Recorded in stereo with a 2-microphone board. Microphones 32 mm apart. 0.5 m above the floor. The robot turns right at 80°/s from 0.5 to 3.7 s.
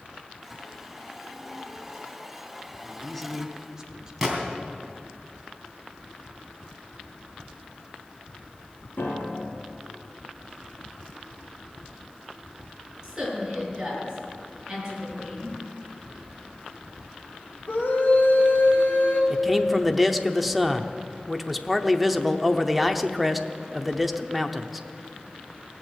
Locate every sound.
2.8 s a man speaking: 145° left, 1.4 m; by 4.1 s 150° right, 1.4 m
4.2 s a gunshot: 5° right (ahead or behind), 3 m
9.0 s a piano: 85° left, 3.5 m
13.0 s a woman speaking: 20° right (ahead or behind), 6 m
17.7 s a scream: 60° left (ahead or behind), 2.5 m
19.3 s a man speaking: 5° right (ahead or behind), 0.7 m